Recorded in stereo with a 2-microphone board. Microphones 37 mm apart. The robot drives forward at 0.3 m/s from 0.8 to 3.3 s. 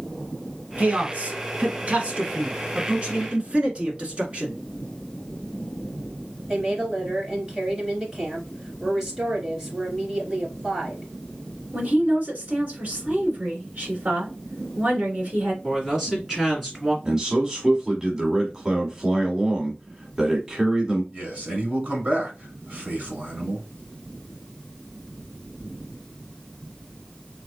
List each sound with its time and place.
0.8 s a man speaking: 40° right (ahead or behind), 1.3 m; by 4.6 s 30° right (ahead or behind), 1.7 m
6.5 s a woman speaking: 15° right (ahead or behind), 2.5 m
11.7 s a woman speaking: 40° right (ahead or behind), 2.0 m
15.6 s a man speaking: 10° right (ahead or behind), 1.8 m
17.1 s a man speaking: 15° right (ahead or behind), 1.0 m
21.1 s a man speaking: 40° right (ahead or behind), 2 m